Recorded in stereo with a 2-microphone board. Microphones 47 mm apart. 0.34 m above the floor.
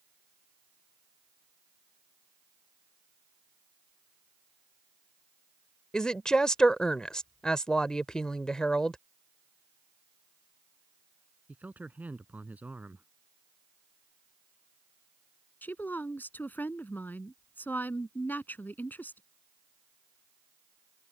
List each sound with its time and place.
5.9 s a woman speaking: 15° left (ahead or behind)
11.5 s a man speaking: 35° right (ahead or behind)
15.6 s a woman speaking: 40° left (ahead or behind)